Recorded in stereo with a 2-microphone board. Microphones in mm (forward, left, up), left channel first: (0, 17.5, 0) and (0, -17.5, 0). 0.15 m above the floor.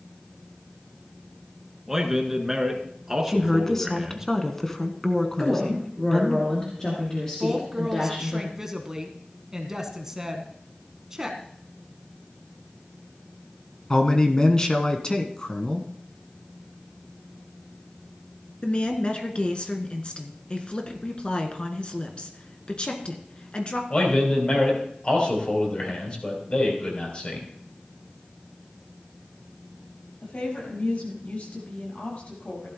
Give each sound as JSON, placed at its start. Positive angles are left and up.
{"t": 1.9, "sound": "a man speaking", "side_deg": -15, "distance_m": 1.7}
{"t": 3.3, "sound": "a woman speaking", "side_deg": 10, "distance_m": 1.2}
{"t": 5.4, "sound": "a woman speaking", "side_deg": 25, "distance_m": 2.5}
{"t": 7.4, "sound": "a woman speaking", "side_deg": -15, "distance_m": 1.1}
{"t": 13.9, "sound": "a man speaking", "side_deg": 25, "distance_m": 1.1}
{"t": 18.6, "sound": "a woman speaking", "side_deg": 35, "distance_m": 1.4}
{"t": 23.9, "sound": "a man speaking", "side_deg": 35, "distance_m": 4.0}
{"t": 30.2, "sound": "a woman speaking", "side_deg": 45, "distance_m": 4.5}